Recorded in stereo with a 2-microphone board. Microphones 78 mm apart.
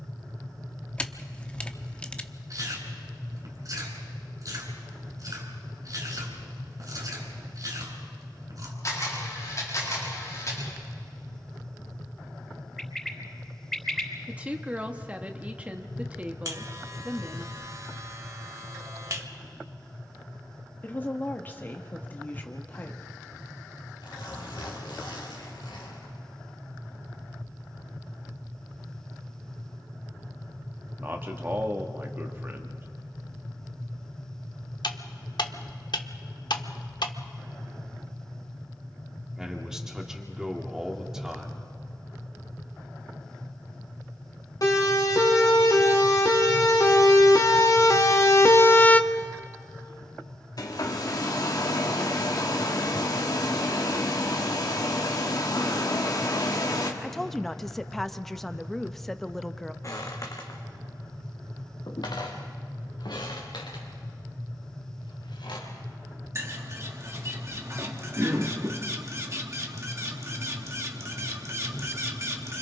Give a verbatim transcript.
The two girls sat at each end of the table. The men. It was a large safe of the usual type. Not at all, my good friend. And it was touch and go all the time. I told you not to sit passengers on the roof, said the little girl.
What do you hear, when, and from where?
1.0 s a camera shutter: 15° left (ahead or behind), 0.7 m
2.5 s chewing: 55° right (ahead or behind), 3.5 m
8.8 s a camera shutter: 45° left (ahead or behind), 6 m
12.8 s a bird: 5° left (ahead or behind), 4.5 m
14.3 s a woman speaking: 20° right (ahead or behind), 0.9 m
16.4 s a buzzer: 45° right (ahead or behind), 1.2 m
20.8 s a woman speaking: 25° left (ahead or behind), 1.3 m
24.0 s a zipper: 80° left, 5 m
31.0 s a man speaking: 30° right (ahead or behind), 1.5 m
34.8 s cutlery clinking: 80° left, 0.9 m
39.4 s a man speaking: 5° right (ahead or behind), 2.5 m
44.6 s a siren: 55° left (ahead or behind), 3.5 m; by 49.0 s 20° left (ahead or behind), 0.7 m
50.6 s a hair dryer: 60° left (ahead or behind), 1.6 m
57.0 s a woman speaking: 5° left (ahead or behind), 0.6 m
59.8 s footsteps: 45° left (ahead or behind), 2.5 m; by 65.7 s 80° left, 4.5 m
66.3 s a bird: 40° right (ahead or behind), 1.5 m